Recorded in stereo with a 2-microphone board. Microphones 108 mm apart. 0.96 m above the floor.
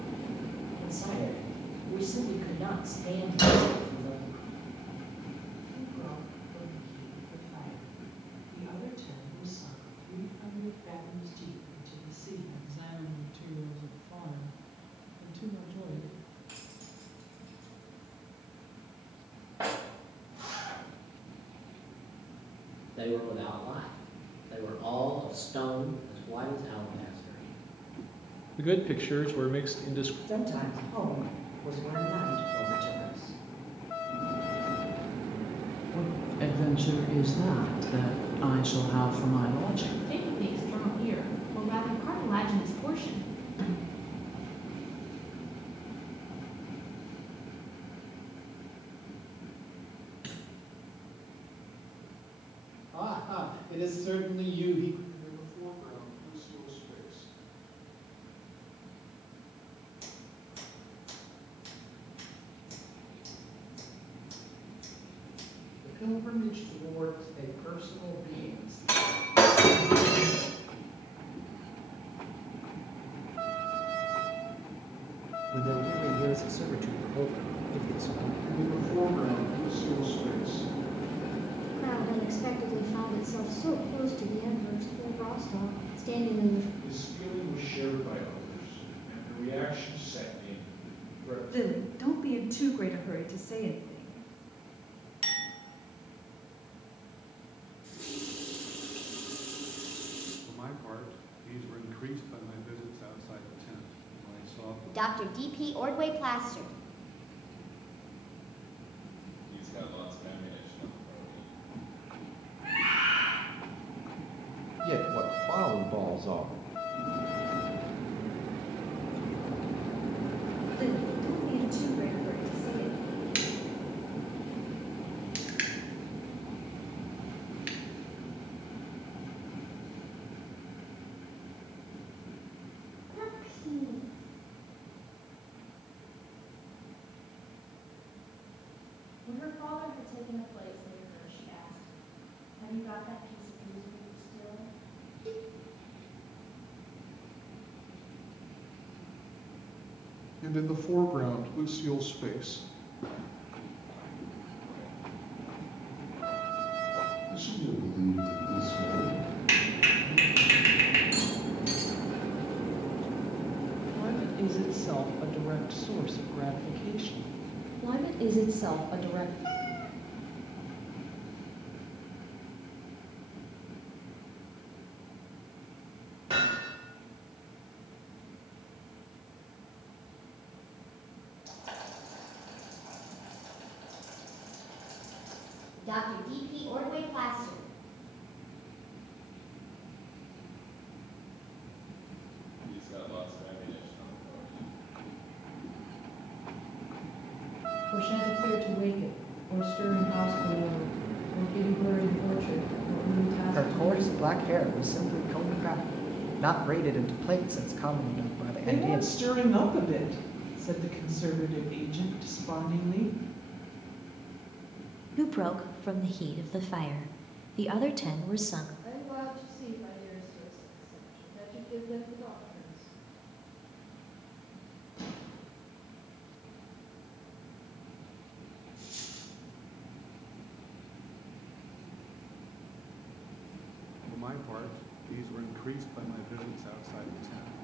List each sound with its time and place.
0.8 s a man speaking: 55° right (ahead or behind), 2.5 m
3.4 s a gunshot: 40° left (ahead or behind), 0.9 m
5.7 s a woman speaking: 30° right (ahead or behind), 3 m
12.5 s a woman speaking: 75° right (ahead or behind), 1.0 m
16.5 s keys jangling: 40° right (ahead or behind), 3 m
20.3 s a zipper: 55° right (ahead or behind), 1.5 m
23.0 s a man speaking: 60° right (ahead or behind), 1.8 m
28.6 s a man speaking: 15° left (ahead or behind), 0.5 m
30.3 s a woman speaking: 75° right (ahead or behind), 2.0 m
35.9 s a woman speaking: 10° left (ahead or behind), 0.6 m
40.1 s a woman speaking: 10° left (ahead or behind), 1.0 m
43.6 s a snare drum: 35° left (ahead or behind), 2 m
50.2 s a dropped coin: 15° right (ahead or behind), 2 m
52.9 s a man speaking: 65° right (ahead or behind), 2.0 m
55.1 s a woman speaking: 55° right (ahead or behind), 2.5 m
60.0 s scissors: 70° right (ahead or behind), 3 m
65.8 s a woman speaking: 15° left (ahead or behind), 1.8 m
68.9 s breaking glass: 25° left (ahead or behind), 0.8 m
75.5 s a man speaking: 25° right (ahead or behind), 0.6 m
78.4 s a woman speaking: 15° right (ahead or behind), 2 m
81.6 s a woman speaking: 30° left (ahead or behind), 0.7 m
86.8 s a man speaking: 45° right (ahead or behind), 3 m
91.5 s a woman speaking: 20° left (ahead or behind), 0.9 m
95.2 s a clink: 80° right, 0.7 m
97.8 s a running tap: 10° left (ahead or behind), 1.0 m
100.5 s a man speaking: 10° right (ahead or behind), 0.9 m
104.9 s a woman speaking: 5° left (ahead or behind), 0.7 m
109.5 s a man speaking: 45° right (ahead or behind), 2.5 m
112.6 s a scream: 65° right (ahead or behind), 1.4 m
114.8 s a man speaking: 50° right (ahead or behind), 0.6 m
120.7 s a woman speaking: 45° right (ahead or behind), 2 m
123.3 s a crack: 15° right (ahead or behind), 0.9 m
133.1 s a child speaking: 40° right (ahead or behind), 1.1 m
139.3 s a woman speaking: 25° left (ahead or behind), 1.7 m
145.2 s a cowbell: 55° right (ahead or behind), 1.2 m
150.4 s a woman speaking: 5° left (ahead or behind), 0.5 m
153.0 s footsteps: 35° left (ahead or behind), 1.8 m; by 157.1 s 75° right (ahead or behind), 4 m
157.3 s a man speaking: 50° right (ahead or behind), 1.6 m
159.5 s a clap: 30° right (ahead or behind), 1.1 m
161.1 s a rattle: 20° right (ahead or behind), 2.5 m
163.9 s a woman speaking: 5° right (ahead or behind), 0.7 m
167.8 s a woman speaking: 45° right (ahead or behind), 0.7 m
169.4 s a cat meowing: 45° left (ahead or behind), 0.7 m
176.3 s hammering: 60° right (ahead or behind), 1.4 m
181.4 s boiling: 65° right (ahead or behind), 1.8 m
185.8 s a woman speaking: 70° right (ahead or behind), 1.3 m
192.7 s a man speaking: 50° right (ahead or behind), 3 m
197.9 s a woman speaking: 40° left (ahead or behind), 1.0 m
203.6 s a man speaking: 15° right (ahead or behind), 0.5 m
208.7 s a woman speaking: 15° right (ahead or behind), 1.4 m
215.2 s a woman speaking: 5° left (ahead or behind), 0.5 m
218.8 s a woman speaking: 25° right (ahead or behind), 1.3 m
225.0 s an explosion: 40° left (ahead or behind), 1.4 m
228.8 s a dropped coin: 60° right (ahead or behind), 1.4 m
234.1 s a man speaking: 30° right (ahead or behind), 0.5 m